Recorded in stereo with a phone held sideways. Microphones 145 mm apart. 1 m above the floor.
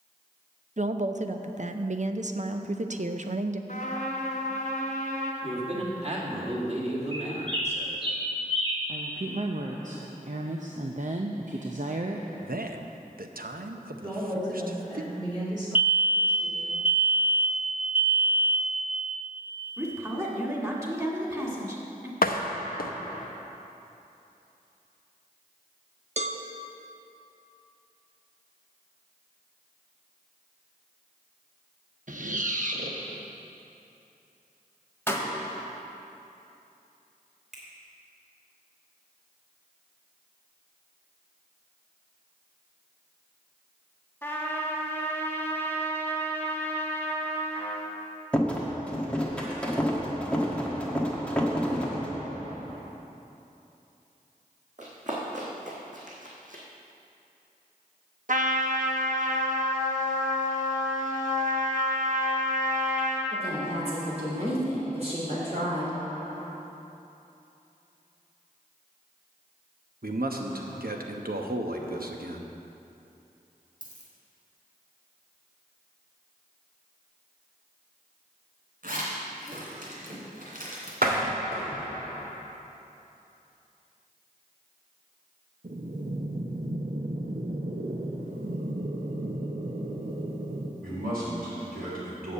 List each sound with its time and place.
0.8 s a woman speaking: 55° right (ahead or behind), 0.5 m
3.7 s a trumpet: 60° left (ahead or behind), 1.5 m
5.4 s a man speaking: 45° right (ahead or behind), 2 m
7.1 s a bird: 40° right (ahead or behind), 2.5 m
8.9 s a woman speaking: 55° right (ahead or behind), 0.6 m
12.4 s a man speaking: 75° right (ahead or behind), 0.7 m
14.0 s a woman speaking: 30° right (ahead or behind), 4 m
15.8 s a fire alarm: 15° right (ahead or behind), 1.2 m
19.8 s a woman speaking: 20° right (ahead or behind), 2.0 m
22.2 s a door slam: 75° left (ahead or behind), 0.7 m
26.2 s a cowbell: 45° right (ahead or behind), 0.6 m
32.1 s a squeak: 60° right (ahead or behind), 0.8 m
35.1 s a pop: 15° left (ahead or behind), 1.3 m
37.5 s a finger snap: centre (ahead or behind), 3 m
44.2 s a trumpet: 10° left (ahead or behind), 1.4 m
48.3 s a rattle: 5° left (ahead or behind), 1.4 m
54.8 s running footsteps: 55° right (ahead or behind), 3.5 m; by 56.6 s 65° right (ahead or behind), 2 m
58.3 s a trumpet: 60° right (ahead or behind), 1.1 m
63.3 s a woman speaking: 45° right (ahead or behind), 3.5 m
70.0 s a man speaking: 80° right, 1.0 m
73.8 s a dropped coin: 60° right (ahead or behind), 2.5 m
78.8 s a zipper: 70° right (ahead or behind), 2.5 m
81.0 s a door slam: 80° right, 3 m
85.6 s breathing: 65° right (ahead or behind), 0.7 m
90.8 s a man speaking: 80° right, 4 m